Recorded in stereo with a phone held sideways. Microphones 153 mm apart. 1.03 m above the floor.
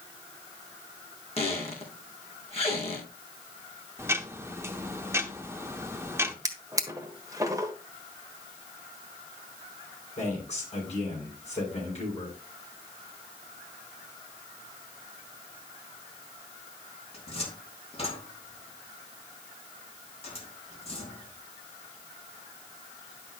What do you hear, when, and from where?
1.4 s a squeak: 40° left (ahead or behind), 3.5 m
4.0 s ticking: 15° right (ahead or behind), 1.1 m
6.5 s a drawer: 25° right (ahead or behind), 1.4 m
10.2 s a man speaking: 45° left (ahead or behind), 6 m
17.1 s a cupboard door: 40° left (ahead or behind), 2.5 m